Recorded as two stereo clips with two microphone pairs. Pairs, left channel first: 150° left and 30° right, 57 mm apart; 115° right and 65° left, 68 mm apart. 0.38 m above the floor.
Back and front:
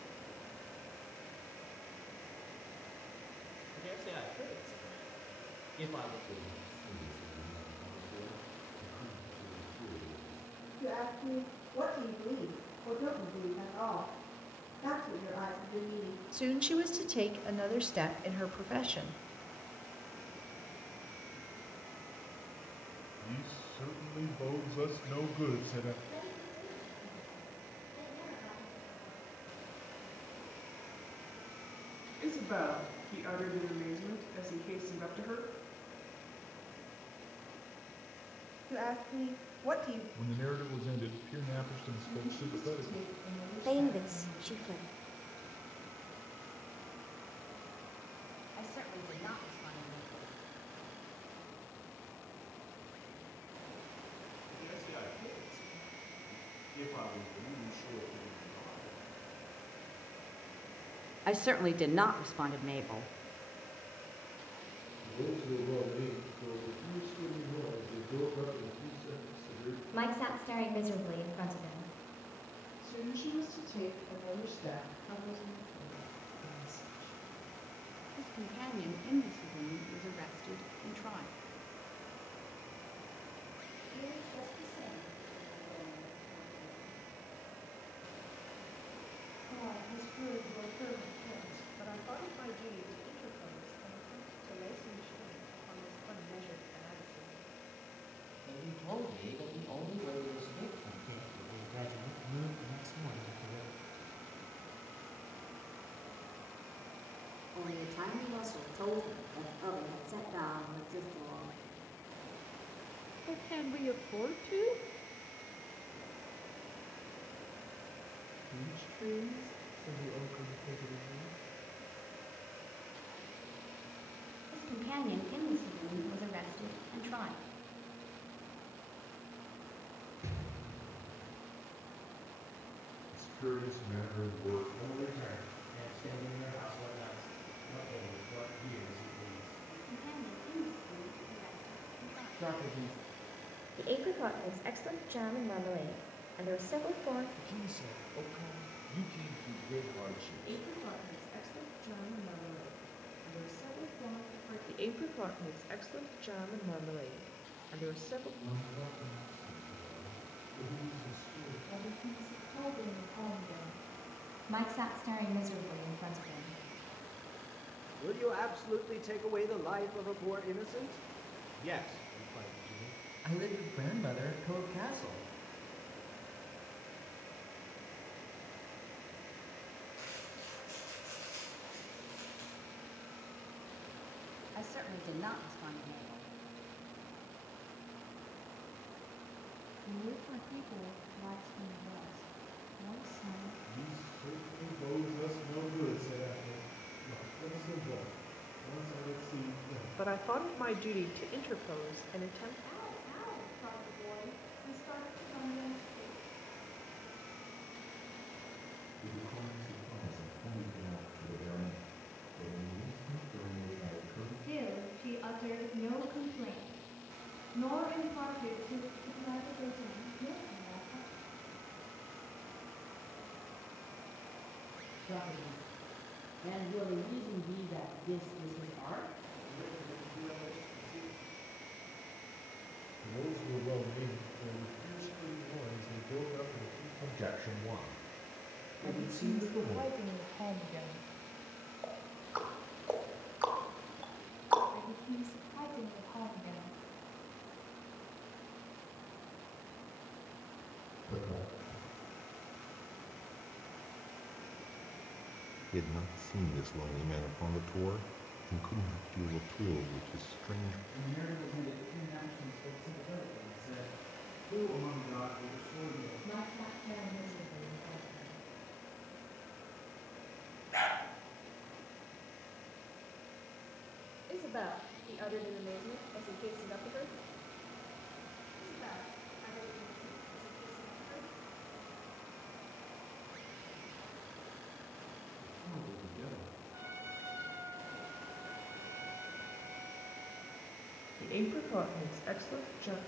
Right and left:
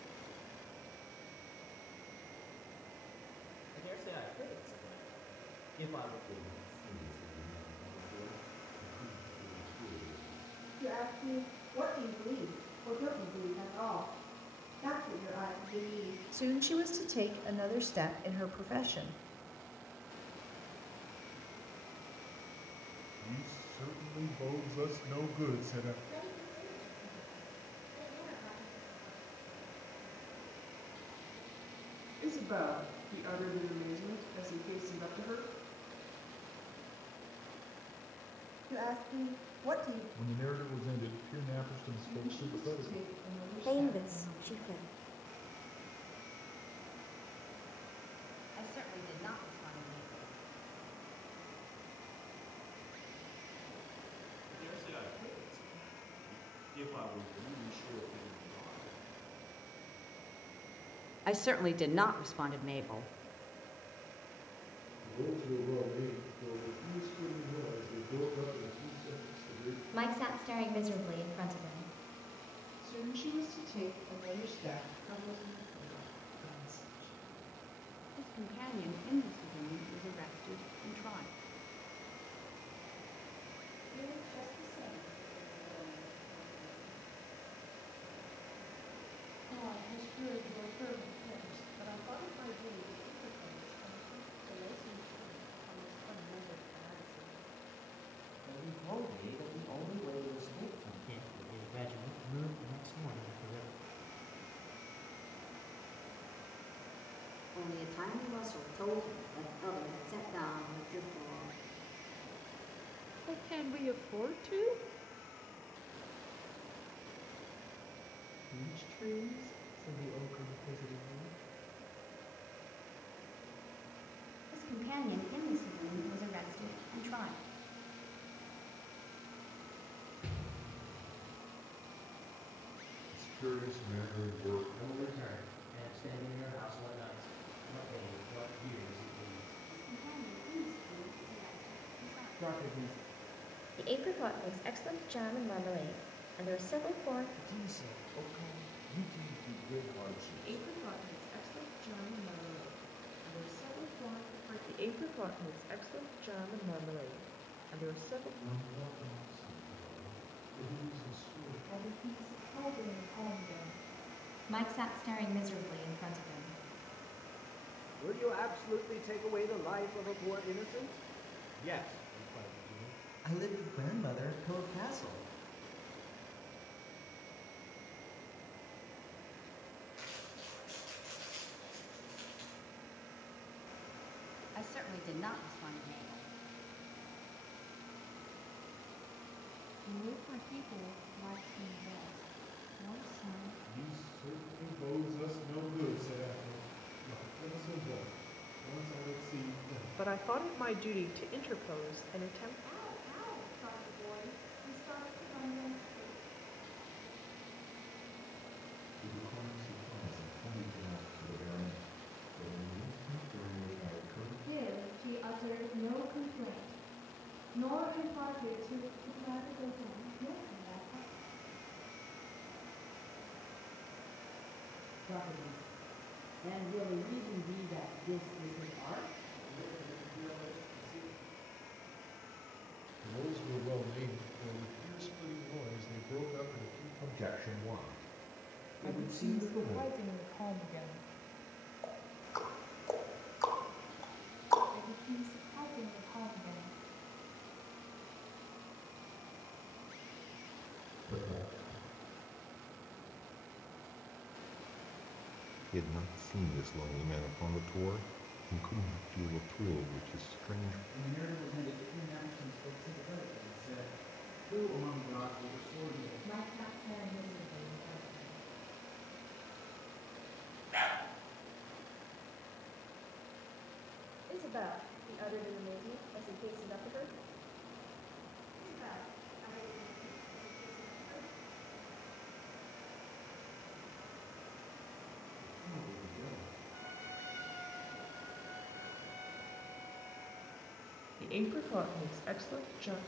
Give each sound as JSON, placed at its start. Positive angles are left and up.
{"t": 3.8, "sound": "a man speaking", "azimuth_deg": -130, "distance_m": 1.6}
{"t": 6.3, "sound": "a man speaking", "azimuth_deg": 120, "distance_m": 6.5}
{"t": 10.8, "sound": "a woman speaking", "azimuth_deg": 135, "distance_m": 7.0}
{"t": 16.3, "sound": "a woman speaking", "azimuth_deg": 40, "distance_m": 1.2}
{"t": 23.2, "sound": "a man speaking", "azimuth_deg": 100, "distance_m": 1.6}
{"t": 26.1, "sound": "a woman speaking", "azimuth_deg": 140, "distance_m": 7.5}
{"t": 32.2, "sound": "a woman speaking", "azimuth_deg": 75, "distance_m": 4.0}
{"t": 38.7, "sound": "a woman speaking", "azimuth_deg": 50, "distance_m": 2.0}
{"t": 40.1, "sound": "a man speaking", "azimuth_deg": -145, "distance_m": 1.2}
{"t": 42.0, "sound": "a woman speaking", "azimuth_deg": 135, "distance_m": 3.5}
{"t": 43.6, "sound": "a woman speaking", "azimuth_deg": -95, "distance_m": 0.9}
{"t": 48.6, "sound": "a woman speaking", "azimuth_deg": 180, "distance_m": 2.5}
{"t": 54.5, "sound": "a man speaking", "azimuth_deg": 145, "distance_m": 4.0}
{"t": 61.3, "sound": "a woman speaking", "azimuth_deg": 5, "distance_m": 0.8}
{"t": 65.0, "sound": "a man speaking", "azimuth_deg": 110, "distance_m": 4.0}
{"t": 69.9, "sound": "a woman speaking", "azimuth_deg": 135, "distance_m": 1.8}
{"t": 72.8, "sound": "a woman speaking", "azimuth_deg": 155, "distance_m": 9.0}
{"t": 75.0, "sound": "a woman speaking", "azimuth_deg": 120, "distance_m": 5.0}
{"t": 78.2, "sound": "a woman speaking", "azimuth_deg": -115, "distance_m": 1.0}
{"t": 83.9, "sound": "a woman speaking", "azimuth_deg": 175, "distance_m": 7.5}
{"t": 89.5, "sound": "a woman speaking", "azimuth_deg": 170, "distance_m": 2.5}
{"t": 91.8, "sound": "a woman speaking", "azimuth_deg": 80, "distance_m": 1.7}
{"t": 98.5, "sound": "a man speaking", "azimuth_deg": -150, "distance_m": 2.5}
{"t": 101.1, "sound": "a man speaking", "azimuth_deg": -45, "distance_m": 3.0}
{"t": 107.5, "sound": "a woman speaking", "azimuth_deg": -35, "distance_m": 3.5}
{"t": 113.3, "sound": "a woman speaking", "azimuth_deg": 130, "distance_m": 0.9}
{"t": 118.5, "sound": "a woman speaking", "azimuth_deg": -40, "distance_m": 1.9}
{"t": 124.5, "sound": "a woman speaking", "azimuth_deg": 20, "distance_m": 2.5}
{"t": 130.2, "sound": "an explosion", "azimuth_deg": -5, "distance_m": 2.5}
{"t": 133.1, "sound": "a man speaking", "azimuth_deg": -170, "distance_m": 6.5}
{"t": 134.7, "sound": "a man speaking", "azimuth_deg": 135, "distance_m": 6.5}
{"t": 139.7, "sound": "a woman speaking", "azimuth_deg": 95, "distance_m": 3.0}
{"t": 142.4, "sound": "a man speaking", "azimuth_deg": 40, "distance_m": 2.5}
{"t": 143.8, "sound": "a woman speaking", "azimuth_deg": -45, "distance_m": 1.6}
{"t": 147.4, "sound": "a man speaking", "azimuth_deg": -95, "distance_m": 1.6}
{"t": 150.3, "sound": "a woman speaking", "azimuth_deg": 155, "distance_m": 3.0}
{"t": 154.7, "sound": "a woman speaking", "azimuth_deg": 90, "distance_m": 1.2}
{"t": 158.4, "sound": "a man speaking", "azimuth_deg": 180, "distance_m": 6.0}
{"t": 161.7, "sound": "a woman speaking", "azimuth_deg": 175, "distance_m": 8.0}
{"t": 164.5, "sound": "a woman speaking", "azimuth_deg": -35, "distance_m": 3.0}
{"t": 168.0, "sound": "a man speaking", "azimuth_deg": -105, "distance_m": 0.9}
{"t": 173.2, "sound": "a man speaking", "azimuth_deg": -85, "distance_m": 2.0}
{"t": 180.0, "sound": "crumpling", "azimuth_deg": 160, "distance_m": 9.5}
{"t": 184.6, "sound": "a woman speaking", "azimuth_deg": -35, "distance_m": 2.0}
{"t": 189.9, "sound": "a woman speaking", "azimuth_deg": -45, "distance_m": 2.5}
{"t": 193.7, "sound": "a man speaking", "azimuth_deg": 155, "distance_m": 8.0}
{"t": 200.0, "sound": "a woman speaking", "azimuth_deg": -175, "distance_m": 1.0}
{"t": 202.7, "sound": "a woman speaking", "azimuth_deg": 125, "distance_m": 4.5}
{"t": 209.0, "sound": "a man speaking", "azimuth_deg": 160, "distance_m": 7.0}
{"t": 214.5, "sound": "a woman speaking", "azimuth_deg": 90, "distance_m": 4.0}
{"t": 218.9, "sound": "a woman speaking", "azimuth_deg": 170, "distance_m": 10.0}
{"t": 225.1, "sound": "a man speaking", "azimuth_deg": 125, "distance_m": 6.0}
{"t": 229.5, "sound": "a man speaking", "azimuth_deg": 55, "distance_m": 6.0}
{"t": 233.0, "sound": "a man speaking", "azimuth_deg": 160, "distance_m": 2.0}
{"t": 237.0, "sound": "a man speaking", "azimuth_deg": 20, "distance_m": 2.0}
{"t": 238.8, "sound": "a woman speaking", "azimuth_deg": -65, "distance_m": 1.8}
{"t": 241.8, "sound": "ticking", "azimuth_deg": -85, "distance_m": 2.0}
{"t": 244.7, "sound": "a woman speaking", "azimuth_deg": 115, "distance_m": 2.5}
{"t": 251.1, "sound": "laughter", "azimuth_deg": 120, "distance_m": 3.5}
{"t": 255.7, "sound": "a man speaking", "azimuth_deg": -170, "distance_m": 0.8}
{"t": 260.9, "sound": "a man speaking", "azimuth_deg": 155, "distance_m": 7.0}
{"t": 266.2, "sound": "a woman speaking", "azimuth_deg": 170, "distance_m": 6.0}
{"t": 270.7, "sound": "a dog barking", "azimuth_deg": 125, "distance_m": 3.0}
{"t": 274.3, "sound": "a woman speaking", "azimuth_deg": 70, "distance_m": 1.3}
{"t": 278.6, "sound": "a woman speaking", "azimuth_deg": 120, "distance_m": 5.0}
{"t": 285.4, "sound": "a man speaking", "azimuth_deg": 50, "distance_m": 4.0}
{"t": 286.7, "sound": "a trumpet", "azimuth_deg": 15, "distance_m": 3.5}
{"t": 291.2, "sound": "a woman speaking", "azimuth_deg": 160, "distance_m": 1.6}